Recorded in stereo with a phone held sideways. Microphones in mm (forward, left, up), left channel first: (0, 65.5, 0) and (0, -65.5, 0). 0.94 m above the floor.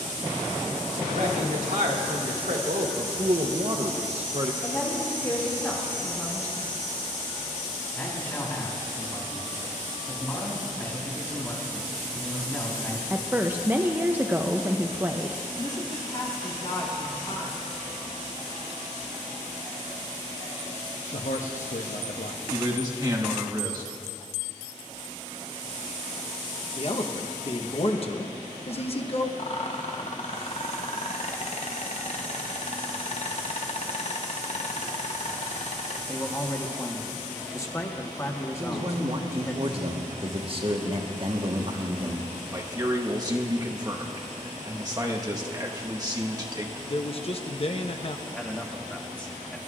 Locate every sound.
1.1 s a man speaking: 75° right (ahead or behind), 1.8 m
3.0 s a man speaking: 50° right (ahead or behind), 0.9 m
4.6 s a woman speaking: 15° left (ahead or behind), 2.5 m
7.9 s a man speaking: 25° left (ahead or behind), 2.5 m
13.1 s a woman speaking: 15° right (ahead or behind), 0.5 m
15.6 s a woman speaking: 25° left (ahead or behind), 2.5 m
21.1 s a man speaking: 75° left (ahead or behind), 0.8 m
22.5 s a man speaking: 30° right (ahead or behind), 1.5 m
26.8 s a man speaking: 45° left (ahead or behind), 0.9 m
29.4 s a rattle: 50° left (ahead or behind), 0.9 m
36.1 s a man speaking: 20° left (ahead or behind), 1.3 m
38.6 s a man speaking: 40° right (ahead or behind), 1.2 m
42.5 s a man speaking: 30° right (ahead or behind), 1.2 m
46.9 s a man speaking: 45° left (ahead or behind), 0.7 m
48.3 s a man speaking: 10° left (ahead or behind), 1.4 m